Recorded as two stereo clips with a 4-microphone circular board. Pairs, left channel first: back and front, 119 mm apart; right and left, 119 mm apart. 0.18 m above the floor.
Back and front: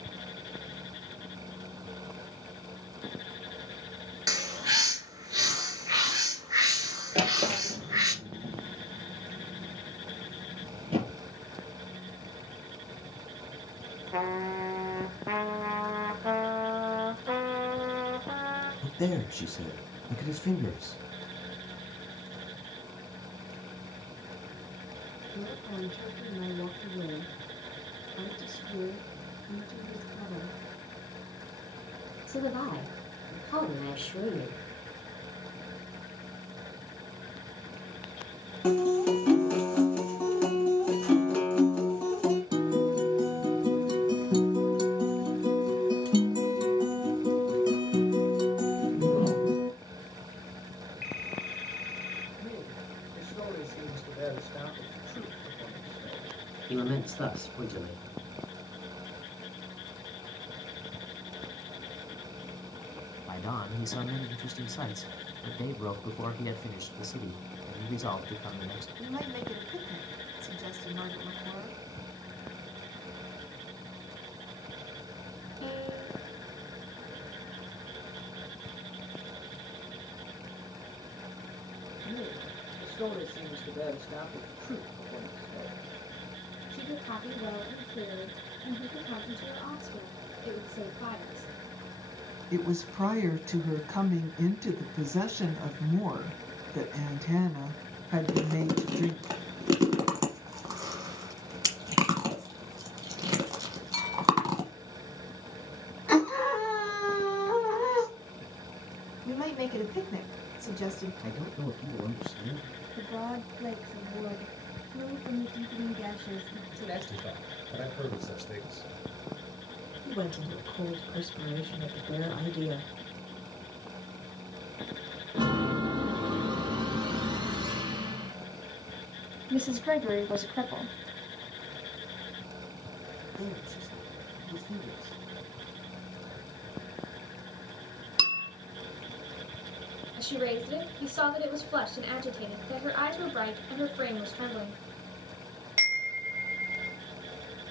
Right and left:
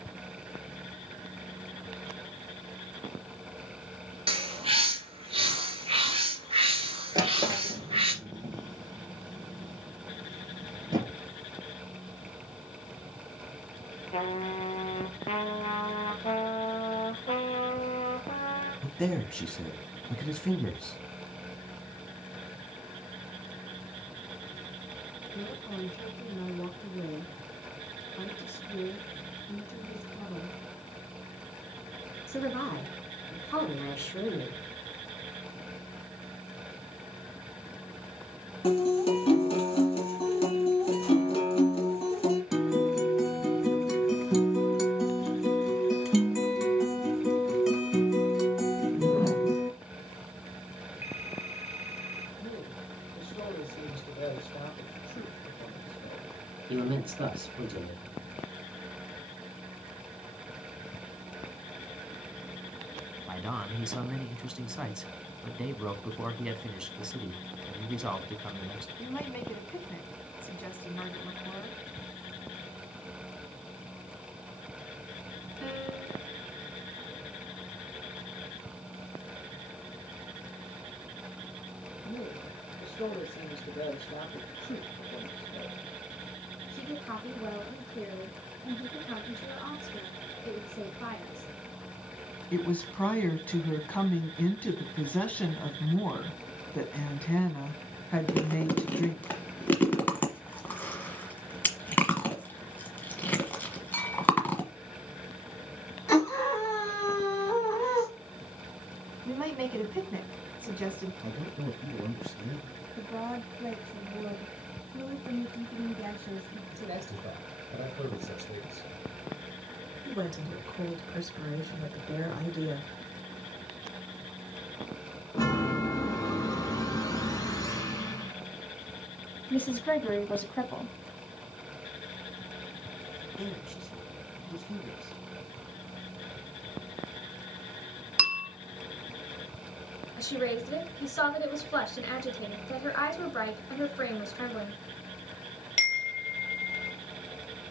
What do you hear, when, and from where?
4.3 s a bird: 55° left, 1.1 m
7.2 s a drawer: 35° left, 1.7 m
14.1 s a trumpet: 65° right, 0.9 m
18.8 s a man speaking: 160° right, 1.1 m
25.3 s a woman speaking: 150° right, 2 m
32.3 s a woman speaking: 155° right, 3 m
38.6 s a guitar: 105° right, 2.5 m
42.5 s a guitar: 5° left, 1.8 m
48.8 s a whoosh: 150° right, 1.6 m
51.0 s a phone ringing: 90° right, 2.5 m
52.4 s a man speaking: 115° right, 3 m
56.7 s a man speaking: 105° left, 2.5 m
63.3 s a man speaking: 165° left, 1.1 m
69.0 s a woman speaking: 35° right, 1.2 m
75.6 s a piano: 170° left, 2.5 m
82.0 s a man speaking: 110° right, 2.5 m
86.7 s a woman speaking: 175° right, 2 m
92.5 s a woman speaking: 30° right, 1.3 m
98.3 s chewing: 25° right, 1.3 m
103.9 s a bell: 155° right, 0.6 m
106.1 s a scream: 120° right, 1.7 m
109.2 s a woman speaking: 155° left, 1.8 m
111.2 s a man speaking: 95° left, 1.7 m
113.0 s a woman speaking: 60° left, 1.0 m
116.7 s a man speaking: 90° left, 3 m
120.0 s a woman speaking: 145° left, 2 m
125.3 s a chime: 35° right, 1.3 m
129.5 s a woman speaking: 55° right, 1.0 m
133.2 s a man speaking: 10° left, 1.7 m
138.2 s a bell: 15° left, 1.2 m
140.2 s a woman speaking: 35° right, 1.9 m
145.8 s a chime: 65° right, 1.1 m